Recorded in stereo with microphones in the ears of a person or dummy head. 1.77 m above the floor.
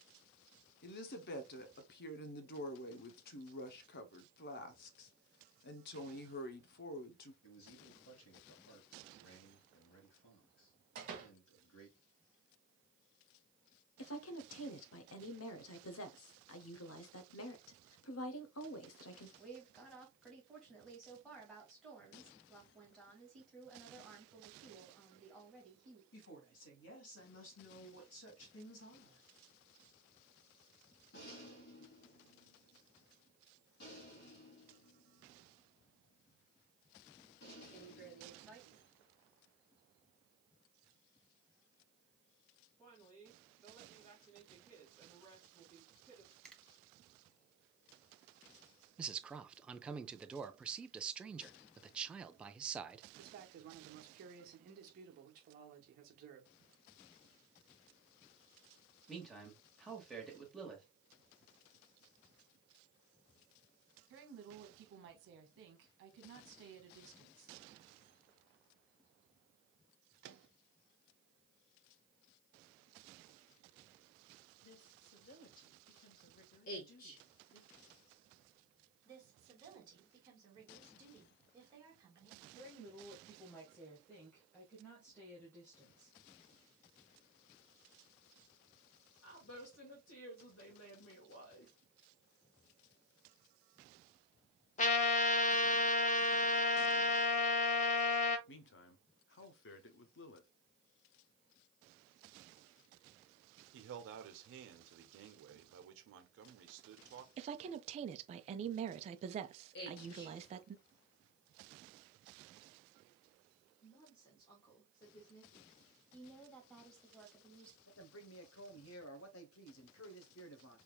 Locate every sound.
0.8 s a woman speaking: 60° left (ahead or behind), 0.8 m
7.4 s a man speaking: 80° left, 1.6 m
10.9 s a door slam: 40° right (ahead or behind), 1.9 m
14.0 s a woman speaking: 80° left, 0.8 m
19.4 s a woman speaking: 5° left (ahead or behind), 2.5 m
26.1 s a woman speaking: 75° left (ahead or behind), 2 m
31.1 s a rattle: 55° left (ahead or behind), 1.7 m
37.7 s a woman speaking: centre (ahead or behind), 2 m
42.8 s a woman speaking: 10° left (ahead or behind), 2.5 m
46.4 s a finger snap: centre (ahead or behind), 1.1 m
49.0 s a man speaking: 5° right (ahead or behind), 0.5 m
53.2 s a man speaking: 45° right (ahead or behind), 1.2 m
59.1 s a man speaking: centre (ahead or behind), 1.1 m
64.1 s a woman speaking: 60° right (ahead or behind), 1.3 m
70.2 s a microwave: 65° right (ahead or behind), 0.7 m
74.6 s a woman speaking: 55° left (ahead or behind), 1.6 m
76.7 s a woman speaking: 50° left (ahead or behind), 1.5 m
79.0 s a woman speaking: 20° right (ahead or behind), 2 m
82.5 s a woman speaking: 10° left (ahead or behind), 1.4 m
89.2 s a woman speaking: 70° left (ahead or behind), 1.5 m
94.8 s a trumpet: 40° left (ahead or behind), 0.8 m
98.5 s a man speaking: 60° left (ahead or behind), 0.7 m
103.7 s a man speaking: 65° right (ahead or behind), 1.1 m
107.4 s a woman speaking: 40° right (ahead or behind), 0.7 m
109.8 s a woman speaking: 60° left (ahead or behind), 1.6 m
113.8 s a woman speaking: 20° left (ahead or behind), 1.4 m
116.1 s a woman speaking: 5° left (ahead or behind), 1.6 m
117.9 s a man speaking: 80° left, 0.9 m